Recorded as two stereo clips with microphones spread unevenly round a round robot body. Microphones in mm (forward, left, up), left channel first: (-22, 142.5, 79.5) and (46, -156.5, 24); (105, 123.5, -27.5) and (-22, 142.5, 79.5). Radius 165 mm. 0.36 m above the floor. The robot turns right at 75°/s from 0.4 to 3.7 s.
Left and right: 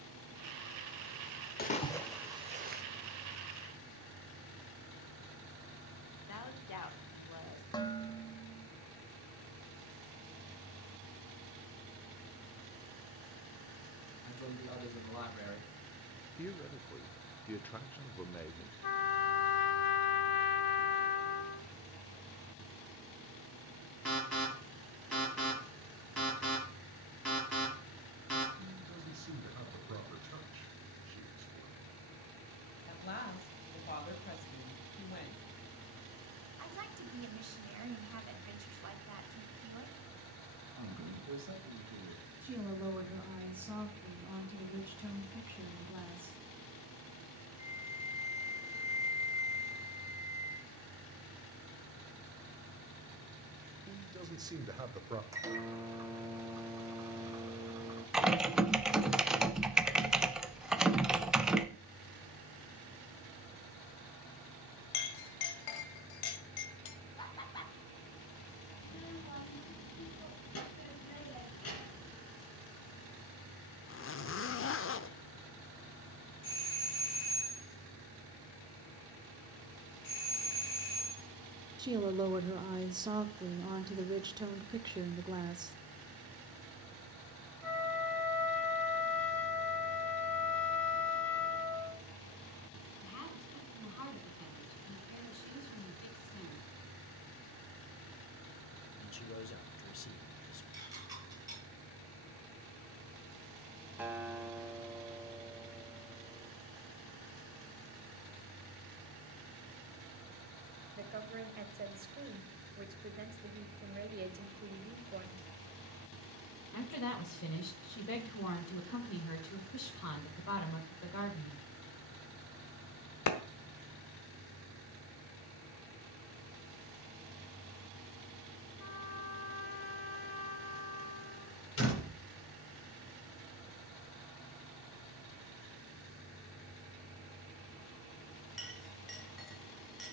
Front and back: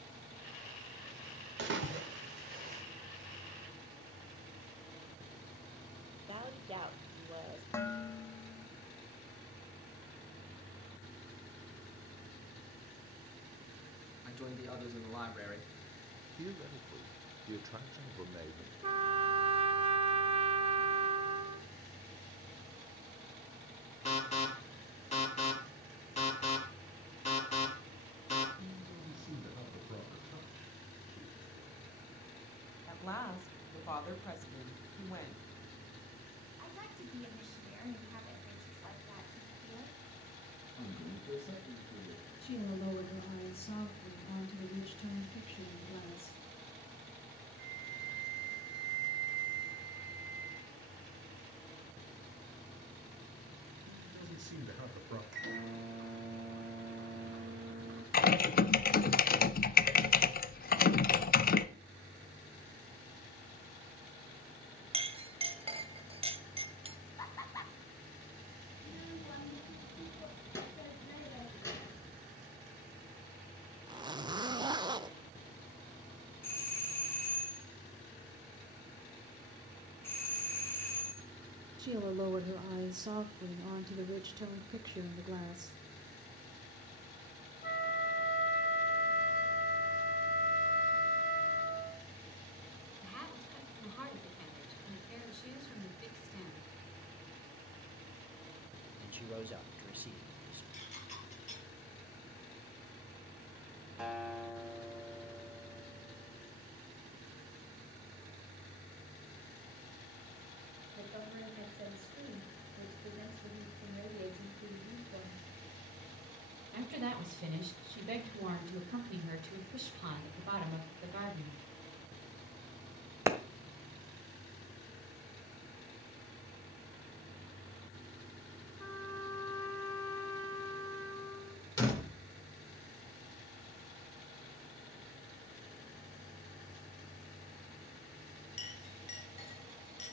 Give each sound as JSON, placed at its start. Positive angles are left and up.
{"t": 1.6, "sound": "a splash", "azimuth_deg": 165, "distance_m": 1.5}
{"t": 6.3, "sound": "a woman speaking", "azimuth_deg": 90, "distance_m": 1.9}
{"t": 7.7, "sound": "dishes clattering", "azimuth_deg": 20, "distance_m": 1.0}
{"t": 14.2, "sound": "a man speaking", "azimuth_deg": 65, "distance_m": 4.0}
{"t": 16.4, "sound": "a man speaking", "azimuth_deg": 0, "distance_m": 0.8}
{"t": 18.8, "sound": "a trumpet", "azimuth_deg": 130, "distance_m": 0.9}
{"t": 24.1, "sound": "an alarm", "azimuth_deg": 15, "distance_m": 8.5}
{"t": 28.6, "sound": "a man speaking", "azimuth_deg": -70, "distance_m": 2.5}
{"t": 32.9, "sound": "a woman speaking", "azimuth_deg": 40, "distance_m": 3.0}
{"t": 36.6, "sound": "a woman speaking", "azimuth_deg": -70, "distance_m": 2.5}
{"t": 40.8, "sound": "a man speaking", "azimuth_deg": -55, "distance_m": 3.0}
{"t": 42.4, "sound": "a woman speaking", "azimuth_deg": 5, "distance_m": 3.5}
{"t": 47.6, "sound": "a flute", "azimuth_deg": 175, "distance_m": 1.1}
{"t": 53.9, "sound": "a man speaking", "azimuth_deg": -145, "distance_m": 1.4}
{"t": 55.3, "sound": "a microwave", "azimuth_deg": -145, "distance_m": 1.6}
{"t": 58.1, "sound": "typing on a keyboard", "azimuth_deg": 10, "distance_m": 0.7}
{"t": 64.9, "sound": "a clink", "azimuth_deg": 105, "distance_m": 1.8}
{"t": 67.2, "sound": "laughter", "azimuth_deg": 20, "distance_m": 2.5}
{"t": 68.8, "sound": "a child speaking", "azimuth_deg": 55, "distance_m": 8.0}
{"t": 73.9, "sound": "a zipper", "azimuth_deg": 65, "distance_m": 0.7}
{"t": 76.4, "sound": "a doorbell", "azimuth_deg": 45, "distance_m": 5.5}
{"t": 81.8, "sound": "a woman speaking", "azimuth_deg": -55, "distance_m": 1.0}
{"t": 87.6, "sound": "a flute", "azimuth_deg": 20, "distance_m": 5.5}
{"t": 93.0, "sound": "a woman speaking", "azimuth_deg": 65, "distance_m": 5.5}
{"t": 99.0, "sound": "a man speaking", "azimuth_deg": 55, "distance_m": 1.2}
{"t": 100.7, "sound": "dishes clattering", "azimuth_deg": 0, "distance_m": 4.5}
{"t": 104.0, "sound": "a guitar", "azimuth_deg": -10, "distance_m": 1.3}
{"t": 111.0, "sound": "a woman speaking", "azimuth_deg": -120, "distance_m": 2.0}
{"t": 116.7, "sound": "a woman speaking", "azimuth_deg": 155, "distance_m": 2.0}
{"t": 123.3, "sound": "a clap", "azimuth_deg": 75, "distance_m": 1.6}
{"t": 128.8, "sound": "a trumpet", "azimuth_deg": 65, "distance_m": 6.5}
{"t": 131.8, "sound": "a door slam", "azimuth_deg": 50, "distance_m": 7.5}
{"t": 138.6, "sound": "a clink", "azimuth_deg": 10, "distance_m": 3.5}